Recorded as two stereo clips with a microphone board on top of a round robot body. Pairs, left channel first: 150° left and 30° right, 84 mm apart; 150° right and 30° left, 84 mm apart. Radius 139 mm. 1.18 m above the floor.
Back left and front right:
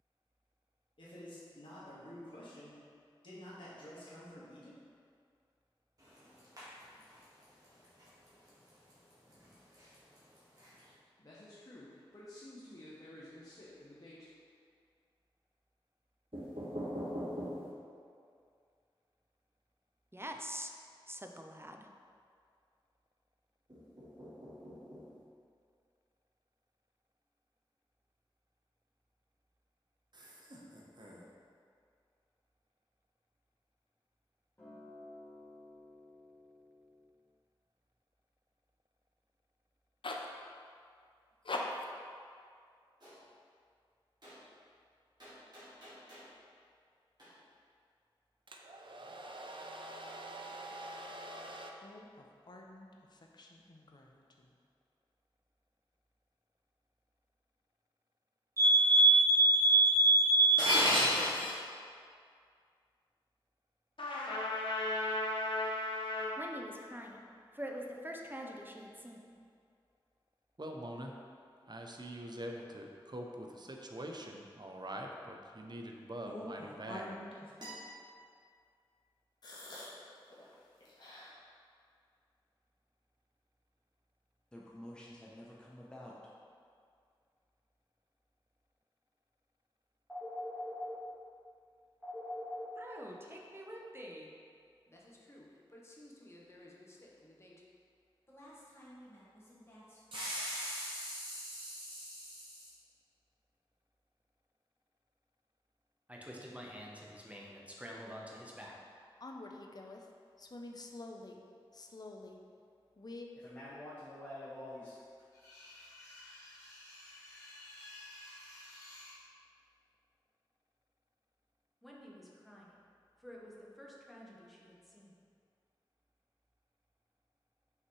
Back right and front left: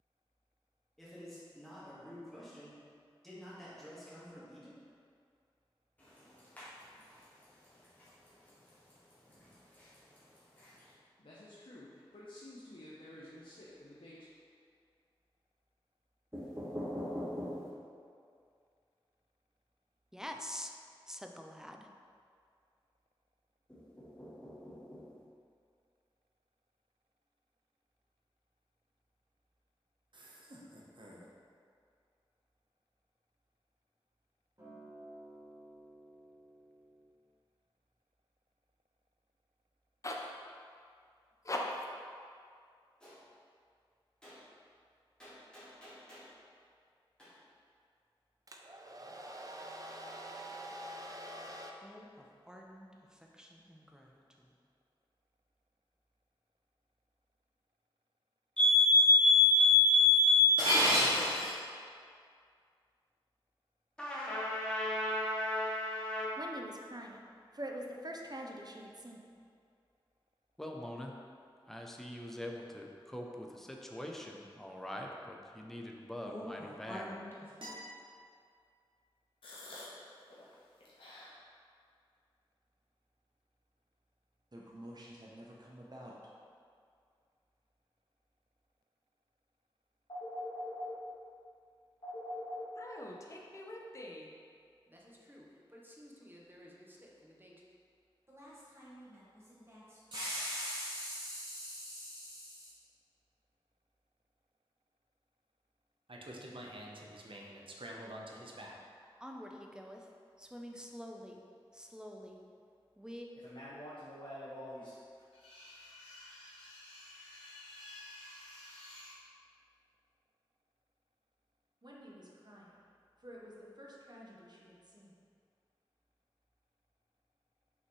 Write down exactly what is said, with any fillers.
If it is not a rude question, did not that dress come from Eden? That is true, but it seems to me that there is a mistake in the date. Yes, said the lad. Affection and gratitude. Wendy was crying, for it was the first tragedy she had seen. Well, Mona, I see you was able to cope with the situation all right, but you needed Bub mighty bad. Their promotions had never come about. Oh, take me with thee. That is true, but it seems to me that there is a mistake in the date. The last time we met was in Bat School. I twisted my hands in his mane and scrambled onto his back. Onward he goeth, swimming slowly, slowly. We... If a man walked in the way of all these... Wendy was crying, for it was the first tragedy she had seen.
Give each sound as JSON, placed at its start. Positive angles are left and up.
{"t": 1.0, "sound": "a man speaking", "azimuth_deg": 120, "distance_m": 1.6}
{"t": 6.0, "sound": "ticking", "azimuth_deg": -75, "distance_m": 1.5}
{"t": 11.2, "sound": "a man speaking", "azimuth_deg": -165, "distance_m": 0.9}
{"t": 16.3, "sound": "knocking", "azimuth_deg": -35, "distance_m": 0.5}
{"t": 20.1, "sound": "a woman speaking", "azimuth_deg": -45, "distance_m": 0.5}
{"t": 23.7, "sound": "knocking", "azimuth_deg": -70, "distance_m": 1.1}
{"t": 30.1, "sound": "laughter", "azimuth_deg": 5, "distance_m": 1.0}
{"t": 34.6, "sound": "a guitar", "azimuth_deg": 80, "distance_m": 1.9}
{"t": 40.0, "sound": "a zipper", "azimuth_deg": 160, "distance_m": 0.6}
{"t": 43.0, "sound": "a gunshot", "azimuth_deg": -70, "distance_m": 2.0}
{"t": 48.5, "sound": "a hair dryer", "azimuth_deg": -15, "distance_m": 0.5}
{"t": 51.8, "sound": "a woman speaking", "azimuth_deg": 110, "distance_m": 0.6}
{"t": 58.6, "sound": "a fire alarm", "azimuth_deg": -70, "distance_m": 1.4}
{"t": 60.6, "sound": "breaking glass", "azimuth_deg": 0, "distance_m": 0.8}
{"t": 64.0, "sound": "a trumpet", "azimuth_deg": 130, "distance_m": 1.0}
{"t": 66.4, "sound": "a woman speaking", "azimuth_deg": 30, "distance_m": 0.7}
{"t": 70.6, "sound": "a man speaking", "azimuth_deg": -65, "distance_m": 0.5}
{"t": 76.2, "sound": "a woman speaking", "azimuth_deg": 150, "distance_m": 1.6}
{"t": 77.6, "sound": "a guitar", "azimuth_deg": 5, "distance_m": 0.9}
{"t": 79.4, "sound": "a gasp", "azimuth_deg": -170, "distance_m": 0.9}
{"t": 84.5, "sound": "a man speaking", "azimuth_deg": 70, "distance_m": 0.6}
{"t": 90.1, "sound": "a phone ringing", "azimuth_deg": -120, "distance_m": 2.0}
{"t": 92.8, "sound": "a woman speaking", "azimuth_deg": -95, "distance_m": 0.6}
{"t": 94.9, "sound": "a man speaking", "azimuth_deg": 95, "distance_m": 1.0}
{"t": 98.3, "sound": "a woman speaking", "azimuth_deg": 90, "distance_m": 1.6}
{"t": 100.1, "sound": "a hiss", "azimuth_deg": -5, "distance_m": 0.7}
{"t": 106.1, "sound": "a man speaking", "azimuth_deg": 45, "distance_m": 0.8}
{"t": 109.2, "sound": "a woman speaking", "azimuth_deg": 110, "distance_m": 0.6}
{"t": 113.3, "sound": "a man speaking", "azimuth_deg": -140, "distance_m": 1.3}
{"t": 115.3, "sound": "cutlery clinking", "azimuth_deg": -155, "distance_m": 0.7}
{"t": 121.8, "sound": "a woman speaking", "azimuth_deg": 60, "distance_m": 1.1}